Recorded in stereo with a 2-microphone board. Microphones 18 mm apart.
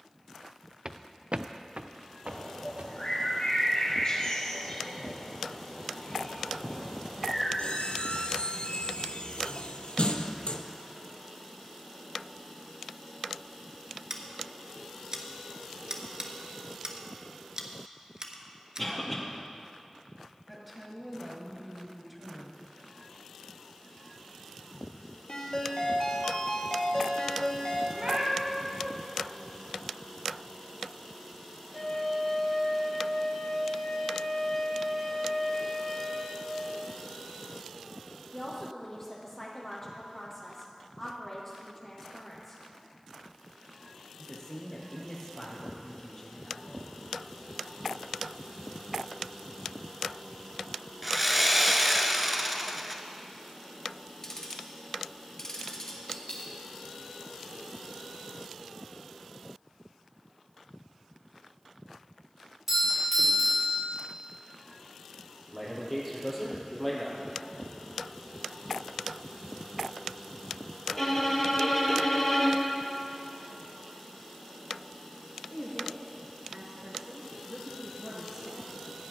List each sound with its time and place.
0.8 s footsteps: 45° right (ahead or behind), 0.5 m; by 2.9 s 65° right (ahead or behind), 1.3 m
2.2 s a bird: 50° left (ahead or behind), 2.5 m
7.6 s a squeak: 70° left (ahead or behind), 0.6 m
14.1 s scissors: 35° right (ahead or behind), 1.1 m
18.8 s a cough: 5° left (ahead or behind), 2.5 m
20.5 s a woman speaking: centre (ahead or behind), 1.9 m
25.3 s a ringtone: 60° left (ahead or behind), 1.9 m
27.9 s a cat meowing: 75° right (ahead or behind), 3.5 m
31.7 s a violin: 5° left (ahead or behind), 4 m
38.3 s a woman speaking: 20° left (ahead or behind), 3 m
44.2 s a man speaking: 30° left (ahead or behind), 2.5 m
51.0 s sawing: 5° right (ahead or behind), 0.8 m
54.2 s ticking: 30° left (ahead or behind), 1.7 m
56.1 s a dropped coin: 55° left (ahead or behind), 3 m
62.7 s a doorbell: 15° right (ahead or behind), 4 m
65.5 s a man speaking: centre (ahead or behind), 3 m
70.9 s a violin: 15° left (ahead or behind), 2 m
75.5 s a woman speaking: 20° right (ahead or behind), 1.4 m